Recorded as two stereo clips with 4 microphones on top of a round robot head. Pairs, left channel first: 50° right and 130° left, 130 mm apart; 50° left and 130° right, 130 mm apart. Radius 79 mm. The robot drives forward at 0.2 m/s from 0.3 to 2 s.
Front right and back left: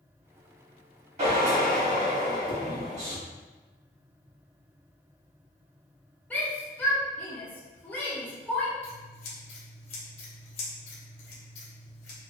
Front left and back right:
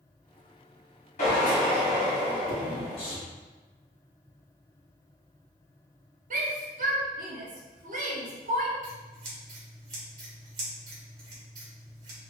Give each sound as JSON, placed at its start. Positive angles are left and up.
{"t": 1.2, "sound": "a drill", "azimuth_deg": 90, "distance_m": 2.0}
{"t": 6.3, "sound": "a shout", "azimuth_deg": -130, "distance_m": 1.2}
{"t": 8.8, "sound": "scissors", "azimuth_deg": -95, "distance_m": 1.5}